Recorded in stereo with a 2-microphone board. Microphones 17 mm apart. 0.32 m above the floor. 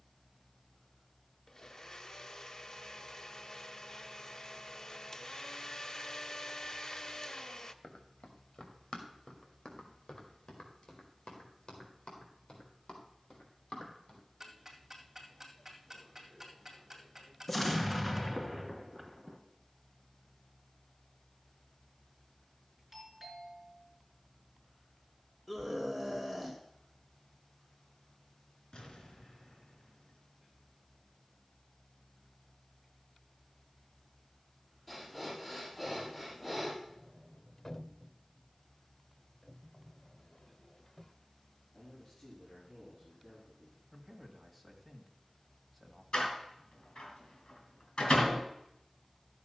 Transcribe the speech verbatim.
Too, that our hands are delicately. From paradise, I think, said Alfred.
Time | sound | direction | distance
1.5 | a blender | 40° left (ahead or behind) | 0.7 m
7.8 | running footsteps | 85° left | 2.5 m
14.4 | ticking | 20° right (ahead or behind) | 2.5 m
17.5 | an explosion | 15° left (ahead or behind) | 1.5 m
22.9 | a doorbell | 10° right (ahead or behind) | 4.5 m
25.5 | a scream | 5° left (ahead or behind) | 1.6 m
28.7 | an explosion | 70° left (ahead or behind) | 3 m
34.9 | breathing | 15° left (ahead or behind) | 5.5 m
36.9 | a sliding door | 20° left (ahead or behind) | 0.6 m
41.7 | a man speaking | 15° left (ahead or behind) | 6.5 m
43.9 | a man speaking | 15° left (ahead or behind) | 2.5 m
46.1 | a door slam | 75° left (ahead or behind) | 3.5 m